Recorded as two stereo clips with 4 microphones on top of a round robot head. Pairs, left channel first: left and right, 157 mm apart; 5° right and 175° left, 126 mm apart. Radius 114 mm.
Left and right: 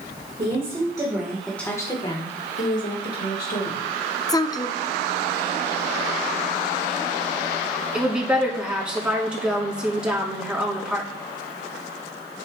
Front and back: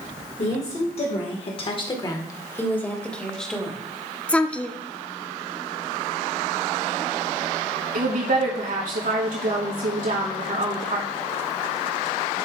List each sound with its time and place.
0.4 s a woman speaking: 40° right, 2.5 m; by 3.8 s 85° left, 3.5 m
4.3 s a woman speaking: 65° left, 0.8 m
7.9 s a woman speaking: 175° right, 4.5 m